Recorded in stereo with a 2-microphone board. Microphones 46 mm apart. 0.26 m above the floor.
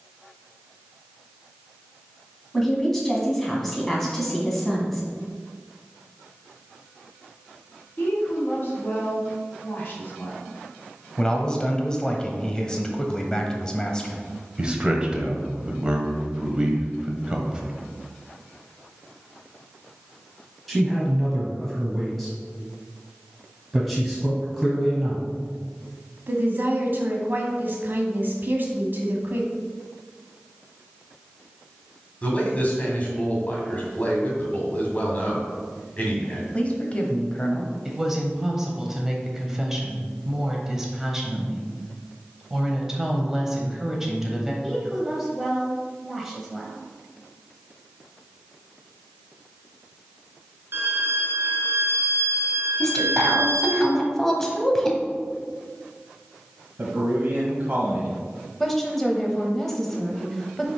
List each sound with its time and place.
2.5 s a woman speaking: 5° left (ahead or behind), 1.9 m
8.0 s a woman speaking: 50° left (ahead or behind), 2 m
11.2 s a man speaking: 15° left (ahead or behind), 1.0 m
14.6 s a man speaking: 20° right (ahead or behind), 1.1 m
20.7 s a man speaking: centre (ahead or behind), 1.4 m
26.3 s a woman speaking: 50° right (ahead or behind), 1.4 m
32.2 s a man speaking: 35° left (ahead or behind), 2 m
36.5 s a man speaking: 30° left (ahead or behind), 1.1 m
37.9 s a woman speaking: 10° right (ahead or behind), 1.3 m
44.6 s a woman speaking: 5° right (ahead or behind), 1.0 m
50.7 s a violin: 70° right (ahead or behind), 0.8 m
52.8 s a woman speaking: 10° left (ahead or behind), 1.1 m
56.8 s a man speaking: 40° right (ahead or behind), 1.3 m
58.6 s a woman speaking: 5° left (ahead or behind), 1.0 m